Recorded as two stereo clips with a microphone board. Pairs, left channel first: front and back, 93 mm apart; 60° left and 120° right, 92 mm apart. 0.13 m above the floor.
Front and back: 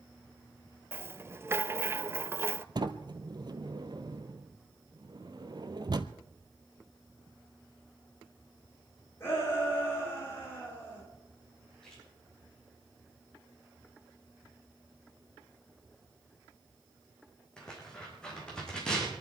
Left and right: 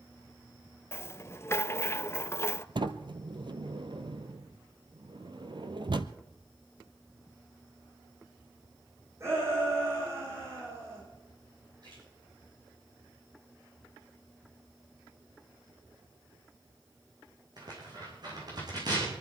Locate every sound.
0.9 s a rattle: 120° left, 0.5 m
2.8 s a sliding door: 145° right, 0.9 m
9.2 s a shout: 60° right, 6 m
11.8 s a splash: 80° right, 8.5 m
17.6 s tearing paper: 80° right, 5 m